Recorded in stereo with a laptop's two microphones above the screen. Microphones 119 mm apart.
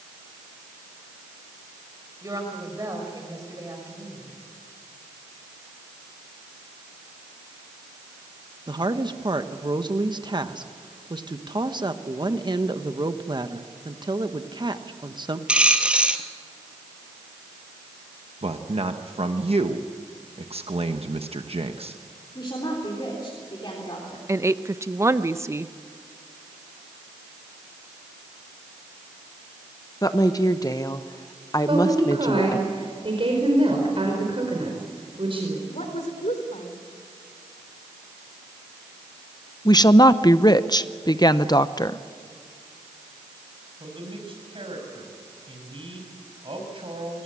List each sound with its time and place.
2.2 s a woman speaking: 30° right (ahead or behind), 4.5 m
8.7 s a woman speaking: 40° right (ahead or behind), 1.0 m
15.5 s a dropped coin: 10° right (ahead or behind), 1.2 m
18.4 s a man speaking: 55° right (ahead or behind), 1.0 m
22.4 s a woman speaking: 40° left (ahead or behind), 3.5 m
24.3 s a woman speaking: 25° right (ahead or behind), 0.5 m
30.0 s a woman speaking: 30° left (ahead or behind), 0.8 m
31.7 s a woman speaking: 50° right (ahead or behind), 5 m
35.7 s a woman speaking: 85° left, 3 m
39.6 s a woman speaking: 35° left (ahead or behind), 0.7 m
43.8 s a man speaking: 50° right (ahead or behind), 7 m